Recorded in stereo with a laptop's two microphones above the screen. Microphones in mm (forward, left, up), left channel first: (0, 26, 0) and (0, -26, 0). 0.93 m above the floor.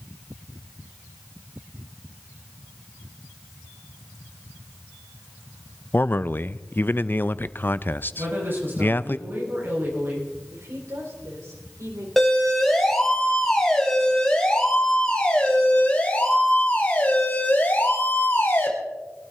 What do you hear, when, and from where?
5.9 s a man speaking: 40° left (ahead or behind), 0.5 m
8.2 s a woman speaking: 45° right (ahead or behind), 7 m
10.5 s a woman speaking: 80° right, 4 m
12.2 s a siren: 5° left (ahead or behind), 6 m; by 18.7 s 45° left (ahead or behind), 4 m